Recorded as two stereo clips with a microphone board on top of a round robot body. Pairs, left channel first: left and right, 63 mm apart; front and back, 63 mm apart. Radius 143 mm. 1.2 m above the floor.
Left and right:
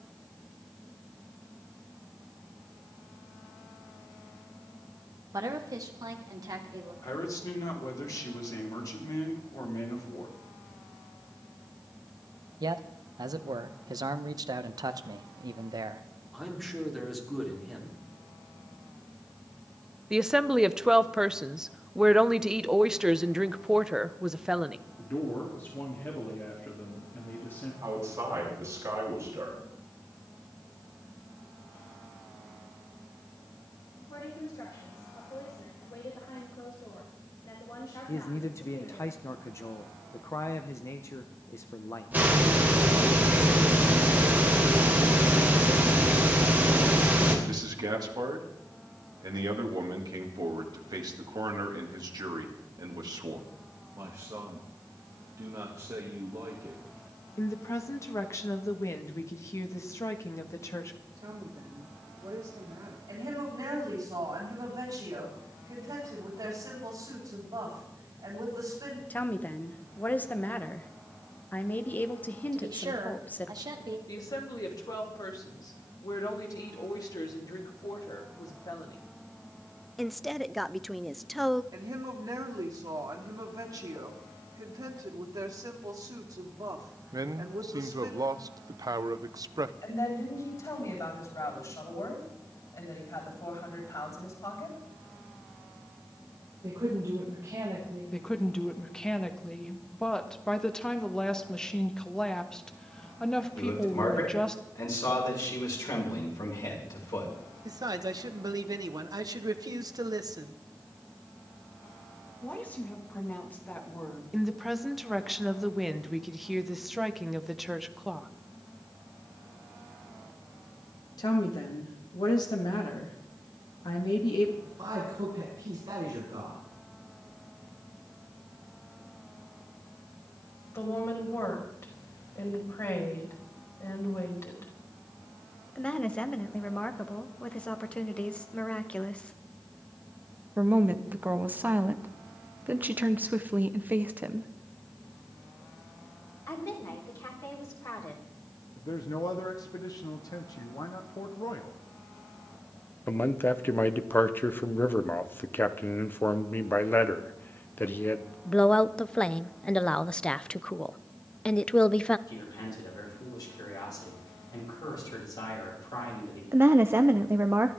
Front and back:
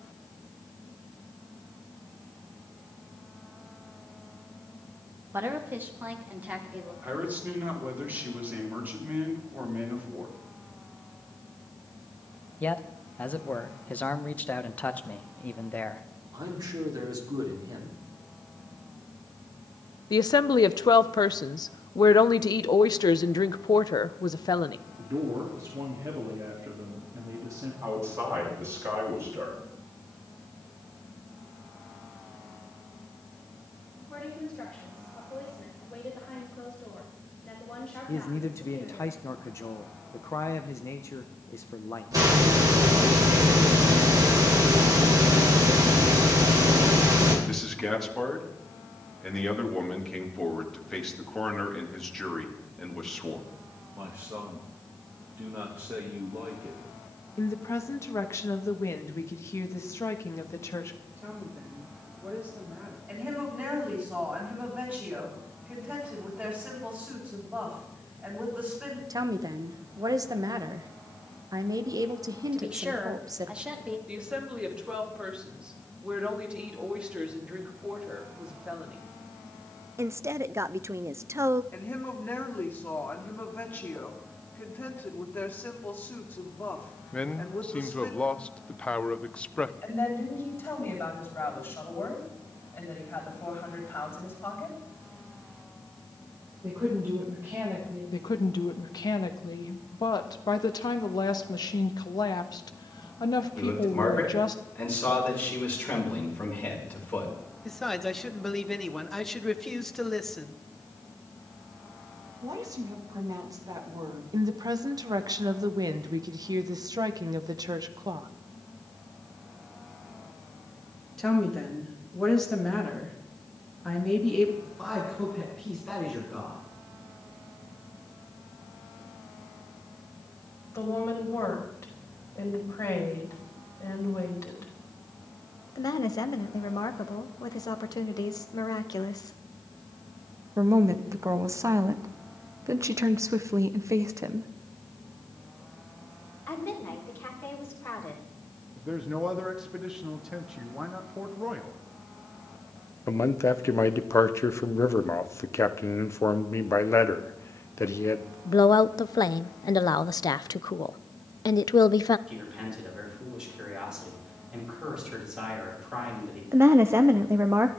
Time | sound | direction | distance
5.3 | a woman speaking | 130° right | 1.6 m
7.0 | a man speaking | 120° left | 4 m
12.6 | a man speaking | 70° right | 0.9 m
16.3 | a man speaking | straight behind | 3.5 m
20.1 | a woman speaking | 10° right | 0.6 m
25.0 | a man speaking | 145° left | 3 m
27.8 | a man speaking | 135° right | 9.5 m
34.0 | a woman speaking | 70° left | 4.5 m
38.1 | a man speaking | 45° left | 0.8 m
42.1 | a hiss | 155° right | 3.5 m
47.5 | a man speaking | 85° right | 2.5 m
53.9 | a man speaking | 130° right | 2.5 m
57.4 | a woman speaking | 45° left | 1.7 m
61.2 | a woman speaking | 120° right | 3.5 m
63.1 | a woman speaking | 115° right | 9.5 m
69.1 | a woman speaking | 155° left | 1.1 m
72.5 | a woman speaking | 110° right | 2.5 m
74.1 | a woman speaking | 105° left | 3.5 m
80.0 | a woman speaking | straight behind | 0.7 m
81.7 | a woman speaking | 65° right | 2.5 m
87.1 | a man speaking | 75° right | 0.9 m
89.8 | a woman speaking | 55° left | 9 m
96.6 | a woman speaking | 135° right | 6 m
98.1 | a woman speaking | 10° left | 1.4 m
103.5 | a man speaking | 65° left | 6 m
107.7 | a man speaking | 85° right | 1.6 m
112.4 | a woman speaking | 155° left | 2 m
114.3 | a woman speaking | straight behind | 1.2 m
121.2 | a woman speaking | 80° left | 1.8 m
124.6 | a man speaking | 85° right | 5 m
130.7 | a woman speaking | 40° left | 5 m
135.8 | a woman speaking | 15° left | 1.2 m
140.6 | a woman speaking | 150° right | 1.1 m
146.5 | a woman speaking | 50° left | 4.5 m
148.8 | a man speaking | 100° left | 1.3 m
153.1 | a man speaking | 35° left | 1.1 m
158.4 | a woman speaking | 15° left | 0.5 m
162.3 | a man speaking | 100° left | 8 m
166.5 | a woman speaking | 140° right | 0.8 m